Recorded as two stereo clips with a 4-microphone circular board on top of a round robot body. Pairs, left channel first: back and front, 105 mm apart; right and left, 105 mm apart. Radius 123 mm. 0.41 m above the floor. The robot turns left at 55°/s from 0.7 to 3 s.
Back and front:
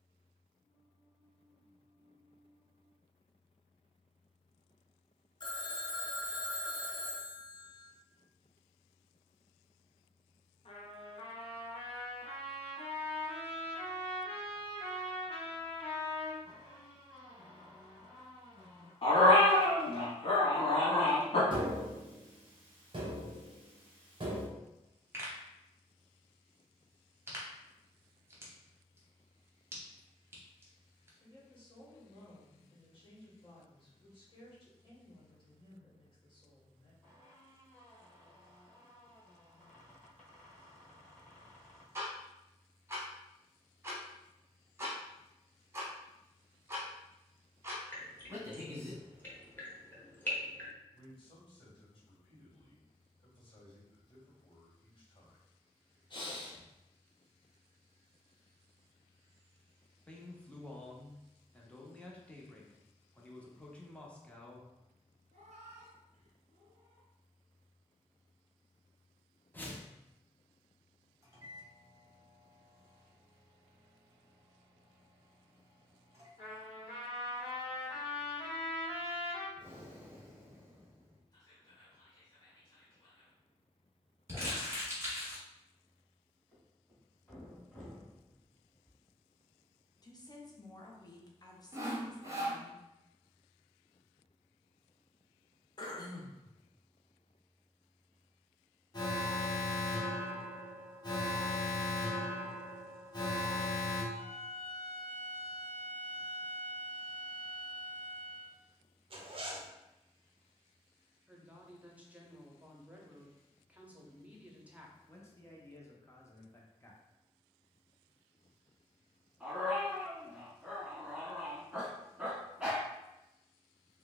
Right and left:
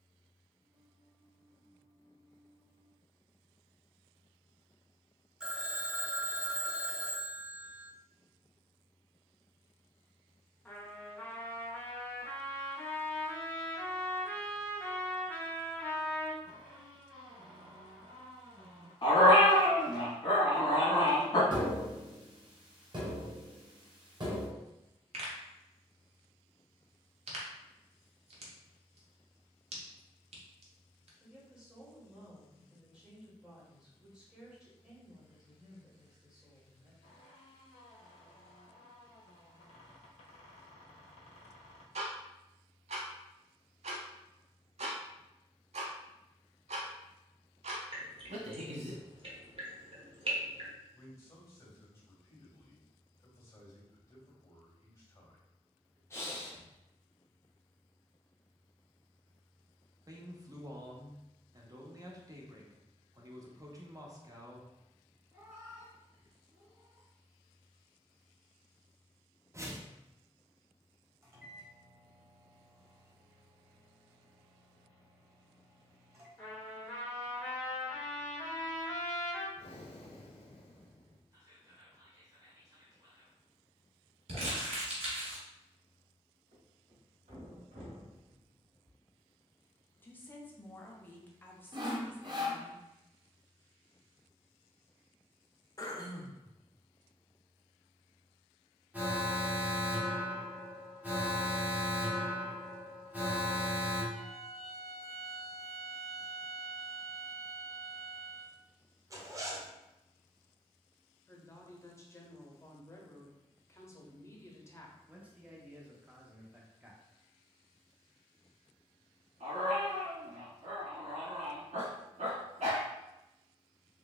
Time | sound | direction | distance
5.4 | a phone ringing | 170° left | 0.8 m
10.7 | a trumpet | 160° right | 0.9 m
16.4 | a squeak | 45° left | 1.9 m
19.0 | a dog barking | 140° right | 1.1 m
21.5 | tapping | 45° left | 1.0 m
25.1 | a pop | 70° left | 0.9 m
31.2 | a woman speaking | 175° right | 1.7 m
37.0 | a squeak | 100° right | 1.1 m
42.0 | ticking | 70° left | 0.6 m
47.9 | dripping | 110° left | 1.2 m
50.9 | a man speaking | 150° right | 1.9 m
56.1 | breathing | 150° right | 1.0 m
60.1 | a man speaking | 110° left | 1.0 m
65.3 | a cat meowing | 20° left | 0.6 m
69.5 | a whoosh | 125° left | 0.9 m
71.2 | a microwave | 40° left | 1.4 m
76.4 | a trumpet | 160° right | 1.4 m
79.6 | breathing | 70° right | 0.7 m
81.3 | whispering | 130° left | 1.5 m
84.3 | crumpling | 65° left | 1.5 m
86.5 | a thud | 90° left | 1.8 m
90.0 | a woman speaking | 150° right | 0.9 m
91.7 | sawing | 55° left | 1.0 m
95.8 | throat clearing | 140° right | 0.9 m
98.9 | an alarm | 160° left | 1.2 m
104.1 | a violin | straight ahead | 0.6 m
109.1 | a zipper | 30° left | 0.7 m
111.3 | a woman speaking | 60° right | 1.0 m
115.1 | a man speaking | 155° left | 0.8 m
119.4 | a dog barking | 85° left | 1.5 m